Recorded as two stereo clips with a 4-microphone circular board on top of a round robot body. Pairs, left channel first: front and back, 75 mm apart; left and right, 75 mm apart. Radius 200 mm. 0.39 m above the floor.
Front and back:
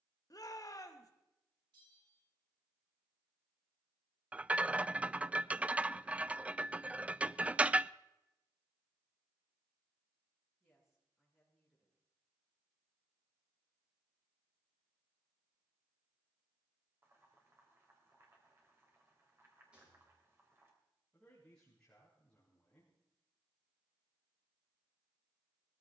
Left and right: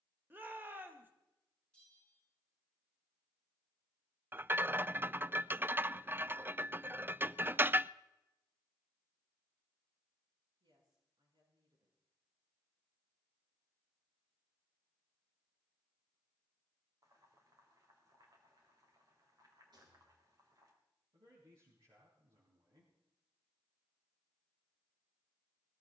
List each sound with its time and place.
0.3 s a shout: 30° right, 2 m
1.7 s a bell: 165° left, 4 m
4.3 s a rattle: 120° right, 0.6 m
10.6 s a woman speaking: 95° right, 8 m
17.0 s boiling: 125° right, 3.5 m
19.7 s a rattle: 105° right, 9.5 m
21.1 s a man speaking: 80° right, 4 m